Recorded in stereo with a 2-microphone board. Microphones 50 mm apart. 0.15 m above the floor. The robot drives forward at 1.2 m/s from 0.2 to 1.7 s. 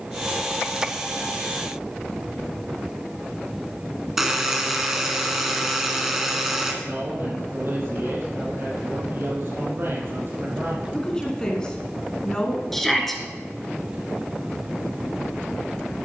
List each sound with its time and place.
4.2 s a buzzer: 5° right (ahead or behind), 1.9 m
6.8 s a man speaking: 55° right (ahead or behind), 5 m
10.9 s a woman speaking: 15° left (ahead or behind), 1.9 m
12.7 s a shout: 5° left (ahead or behind), 2 m